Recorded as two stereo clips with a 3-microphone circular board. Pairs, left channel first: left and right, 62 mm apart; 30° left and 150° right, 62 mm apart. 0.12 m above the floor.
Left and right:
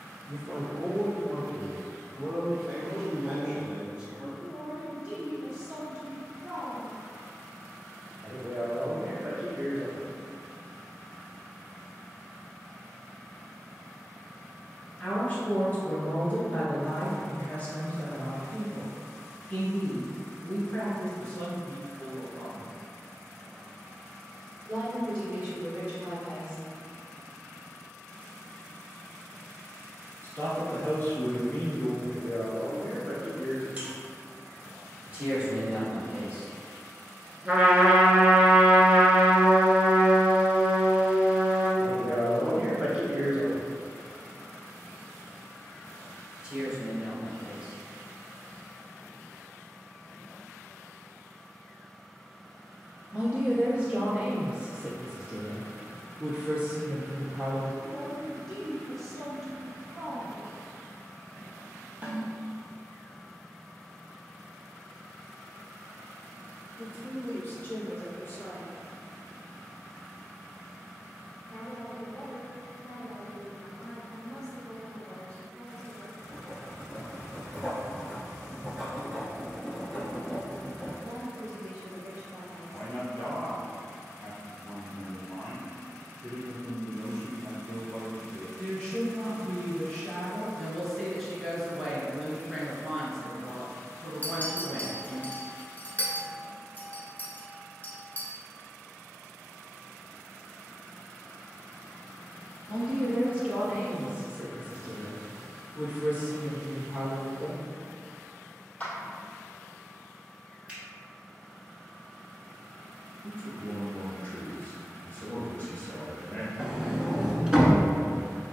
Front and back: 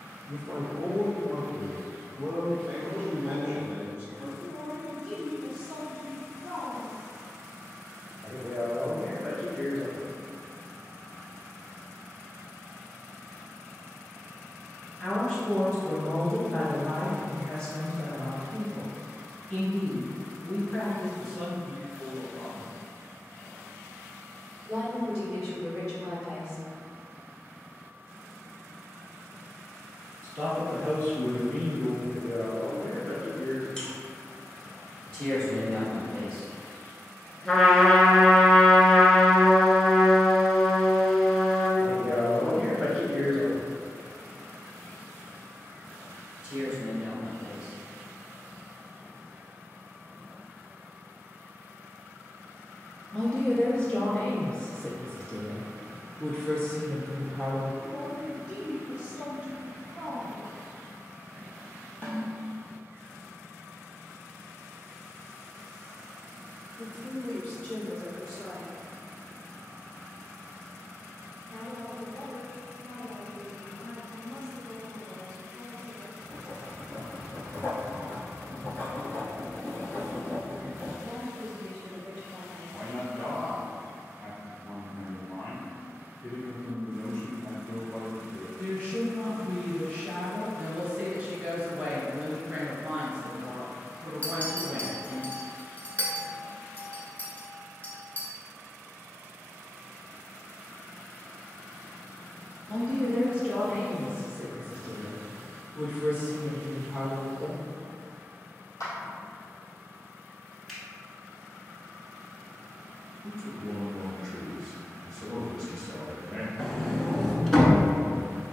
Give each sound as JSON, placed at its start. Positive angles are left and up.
{"t": 0.3, "sound": "a man speaking", "azimuth_deg": 5, "distance_m": 1.3}
{"t": 2.6, "sound": "a man speaking", "azimuth_deg": -115, "distance_m": 1.5}
{"t": 4.4, "sound": "a man speaking", "azimuth_deg": -85, "distance_m": 1.1}
{"t": 8.2, "sound": "a man speaking", "azimuth_deg": -55, "distance_m": 2.0}
{"t": 15.0, "sound": "a woman speaking", "azimuth_deg": 95, "distance_m": 1.4}
{"t": 21.2, "sound": "a man speaking", "azimuth_deg": 110, "distance_m": 1.1}
{"t": 24.6, "sound": "a woman speaking", "azimuth_deg": -75, "distance_m": 1.6}
{"t": 30.2, "sound": "a man speaking", "azimuth_deg": 55, "distance_m": 1.9}
{"t": 32.0, "sound": "a man speaking", "azimuth_deg": 30, "distance_m": 1.8}
{"t": 33.8, "sound": "a buzzer", "azimuth_deg": -40, "distance_m": 0.8}
{"t": 35.1, "sound": "a man speaking", "azimuth_deg": -40, "distance_m": 1.7}
{"t": 37.5, "sound": "a trumpet", "azimuth_deg": -50, "distance_m": 0.6}
{"t": 41.8, "sound": "a man speaking", "azimuth_deg": -60, "distance_m": 1.2}
{"t": 46.4, "sound": "a man speaking", "azimuth_deg": -110, "distance_m": 1.3}
{"t": 53.1, "sound": "a woman speaking", "azimuth_deg": -35, "distance_m": 1.4}
{"t": 57.8, "sound": "a man speaking", "azimuth_deg": 170, "distance_m": 1.6}
{"t": 62.0, "sound": "a snare drum", "azimuth_deg": -25, "distance_m": 1.3}
{"t": 66.8, "sound": "a woman speaking", "azimuth_deg": 75, "distance_m": 1.5}
{"t": 71.5, "sound": "a woman speaking", "azimuth_deg": 45, "distance_m": 1.4}
{"t": 76.2, "sound": "writing", "azimuth_deg": -5, "distance_m": 1.1}
{"t": 81.0, "sound": "a woman speaking", "azimuth_deg": -55, "distance_m": 1.5}
{"t": 82.7, "sound": "a man speaking", "azimuth_deg": 90, "distance_m": 1.6}
{"t": 88.6, "sound": "a woman speaking", "azimuth_deg": 30, "distance_m": 1.7}
{"t": 90.6, "sound": "a woman speaking", "azimuth_deg": 175, "distance_m": 1.1}
{"t": 94.2, "sound": "a clink", "azimuth_deg": 65, "distance_m": 0.8}
{"t": 102.7, "sound": "a woman speaking", "azimuth_deg": -105, "distance_m": 1.4}
{"t": 108.8, "sound": "a clap", "azimuth_deg": 25, "distance_m": 1.7}
{"t": 110.7, "sound": "a finger snap", "azimuth_deg": -50, "distance_m": 1.0}
{"t": 113.2, "sound": "a man speaking", "azimuth_deg": 95, "distance_m": 1.6}
{"t": 116.6, "sound": "a sliding door", "azimuth_deg": -40, "distance_m": 0.5}